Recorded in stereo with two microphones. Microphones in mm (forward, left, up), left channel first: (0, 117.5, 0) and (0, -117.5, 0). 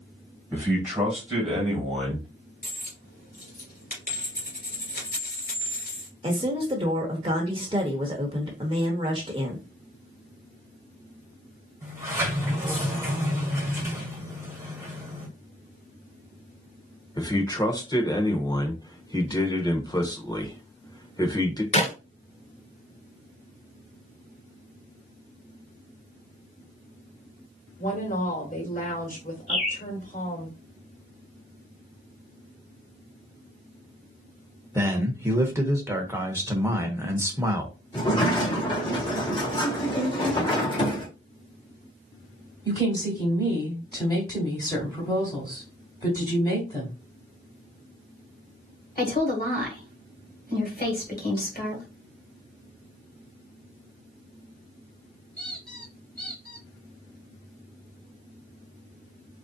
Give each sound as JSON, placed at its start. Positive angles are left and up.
{"t": 0.5, "sound": "a man speaking", "side_deg": -10, "distance_m": 2.0}
{"t": 2.6, "sound": "a dropped coin", "side_deg": 40, "distance_m": 2.0}
{"t": 6.2, "sound": "a woman speaking", "side_deg": -20, "distance_m": 0.8}
{"t": 11.8, "sound": "a sliding door", "side_deg": -10, "distance_m": 1.8}
{"t": 17.2, "sound": "a man speaking", "side_deg": 15, "distance_m": 0.9}
{"t": 21.7, "sound": "a clap", "side_deg": 25, "distance_m": 0.7}
{"t": 27.8, "sound": "a woman speaking", "side_deg": 35, "distance_m": 1.4}
{"t": 29.5, "sound": "a bird", "side_deg": 35, "distance_m": 2.5}
{"t": 34.8, "sound": "a man speaking", "side_deg": -10, "distance_m": 0.8}
{"t": 37.9, "sound": "a sliding door", "side_deg": 20, "distance_m": 1.4}
{"t": 42.6, "sound": "a woman speaking", "side_deg": 15, "distance_m": 1.7}
{"t": 49.0, "sound": "a woman speaking", "side_deg": 40, "distance_m": 1.6}
{"t": 55.4, "sound": "a squeak", "side_deg": 5, "distance_m": 2.0}